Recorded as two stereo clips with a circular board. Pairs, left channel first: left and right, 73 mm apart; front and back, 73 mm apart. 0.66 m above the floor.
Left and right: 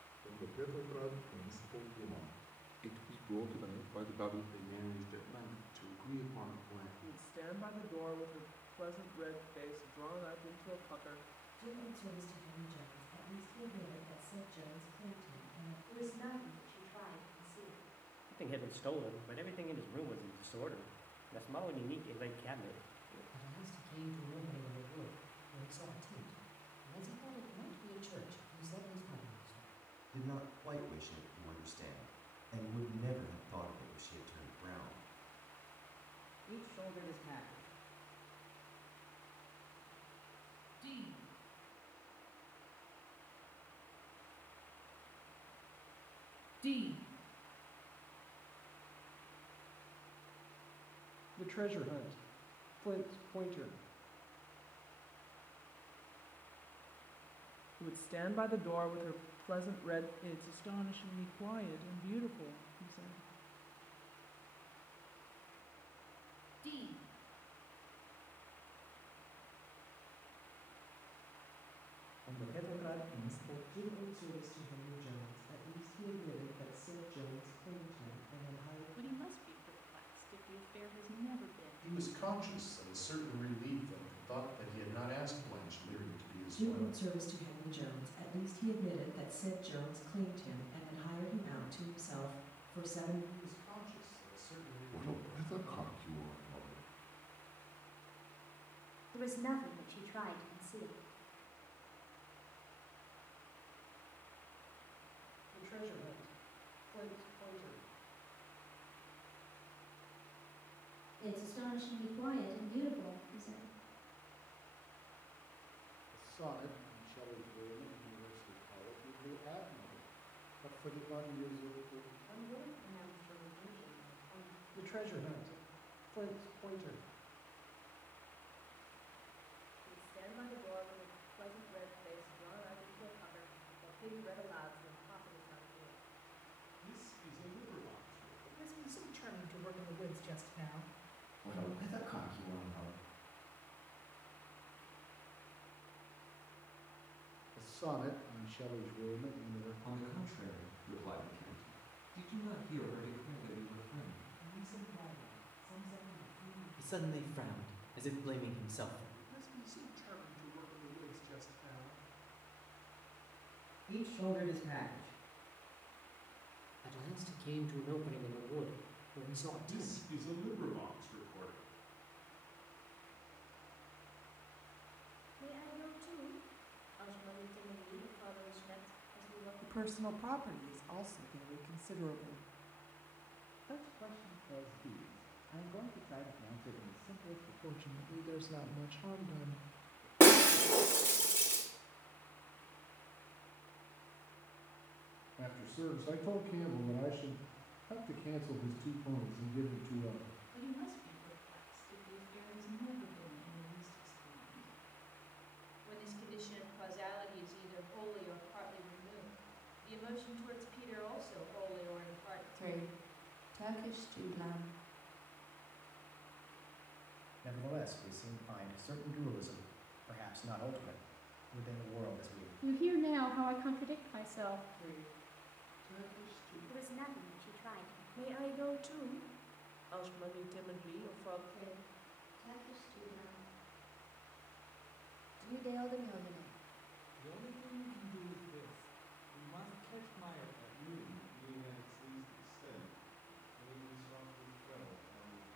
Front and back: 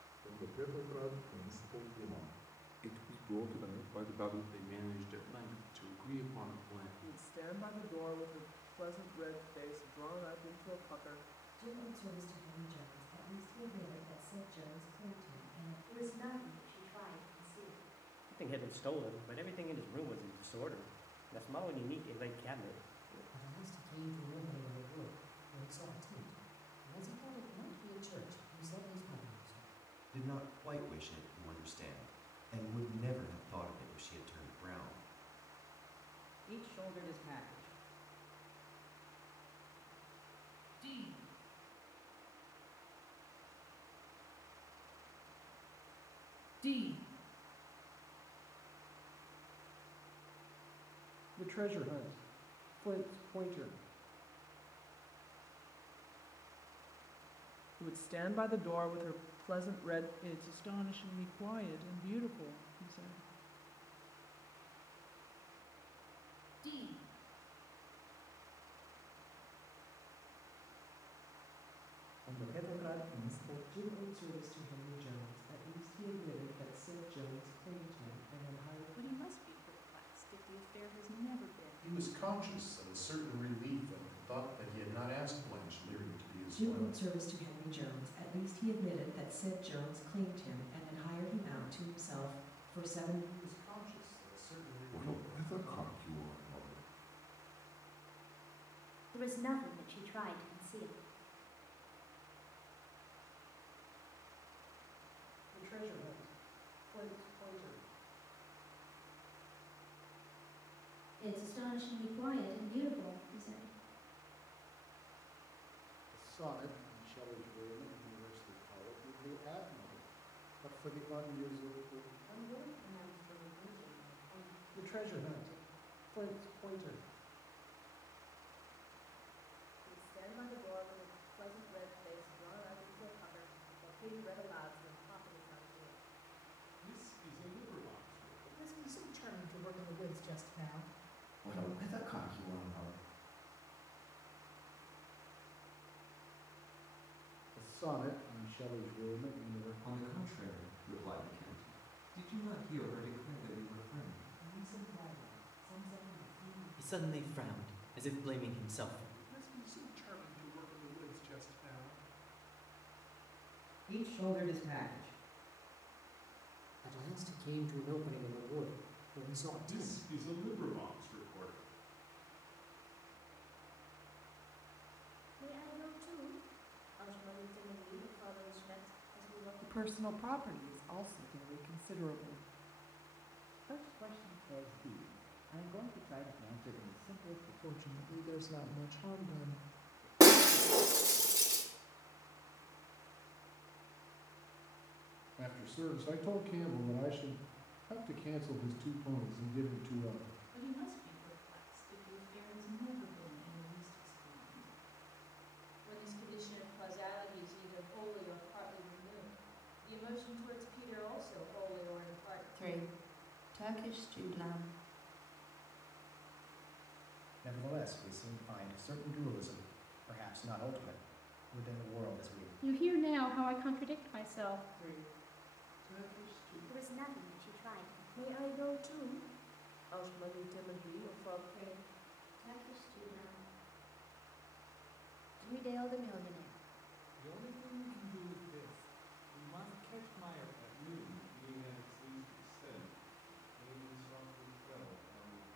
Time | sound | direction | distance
0.2 | a man speaking | 150° left | 2 m
2.8 | a man speaking | 160° right | 1.1 m
4.5 | a man speaking | 95° left | 1.6 m
7.0 | a woman speaking | 20° left | 0.8 m
11.6 | a woman speaking | 145° left | 3.5 m
15.9 | a woman speaking | 125° left | 3 m
18.3 | a man speaking | 45° left | 0.8 m
23.3 | a man speaking | 20° left | 1.8 m
30.1 | a man speaking | 125° right | 1.6 m
36.5 | a man speaking | 75° left | 1.2 m
40.8 | a woman speaking | 90° left | 3.5 m
46.6 | a woman speaking | 40° left | 1.1 m
51.4 | a woman speaking | 150° left | 0.8 m
57.8 | a woman speaking | 60° left | 0.6 m
60.2 | a woman speaking | 55° left | 0.6 m
66.6 | a woman speaking | 30° left | 1.5 m
72.3 | a man speaking | 130° left | 1.8 m
73.7 | a woman speaking | 105° left | 1.3 m
79.0 | a woman speaking | 35° right | 0.8 m
81.8 | a man speaking | 125° left | 3 m
86.5 | a woman speaking | 105° left | 4.5 m
93.3 | a man speaking | 125° left | 5.5 m
94.9 | a man speaking | 20° left | 1.3 m
99.1 | a woman speaking | 65° left | 1.7 m
105.5 | a woman speaking | 120° left | 3 m
111.2 | a woman speaking | 125° left | 5.5 m
116.1 | a man speaking | 90° left | 1.6 m
122.3 | a woman speaking | 30° left | 2.5 m
124.7 | a woman speaking | 45° left | 1.8 m
129.9 | a woman speaking | 15° right | 1.1 m
136.8 | a man speaking | 135° left | 5 m
138.4 | a man speaking | 30° left | 2 m
141.4 | a man speaking | 90° left | 3.5 m
147.6 | a man speaking | straight ahead | 1.2 m
149.8 | a man speaking | 135° left | 5 m
154.4 | a woman speaking | 85° left | 3 m
156.8 | a man speaking | 95° left | 1.8 m
159.2 | a man speaking | 105° right | 1.4 m
163.9 | a man speaking | 145° left | 4 m
166.8 | a man speaking | 155° left | 1.6 m
169.7 | a man speaking | 135° left | 4.5 m
175.4 | a woman speaking | 140° left | 1.8 m
179.6 | a woman speaking | 125° right | 0.8 m
183.7 | a man speaking | 125° left | 0.8 m
187.6 | a woman speaking | 25° right | 0.8 m
190.2 | breaking glass | 145° left | 1.2 m
195.4 | a man speaking | 90° left | 1.0 m
200.5 | a woman speaking | 125° left | 5 m
205.8 | a woman speaking | 20° left | 2 m
212.6 | a woman speaking | 115° right | 1.7 m
217.4 | a man speaking | 140° right | 1.5 m
222.6 | a woman speaking | 105° right | 0.8 m
224.7 | a woman speaking | 120° left | 6.5 m
226.7 | a woman speaking | 145° left | 1.2 m
228.2 | a woman speaking | 5° right | 1.1 m
231.5 | a woman speaking | 115° left | 6 m
235.4 | a woman speaking | 60° right | 1.0 m
237.2 | a man speaking | 125° left | 1.8 m
240.6 | a man speaking | 95° left | 4.5 m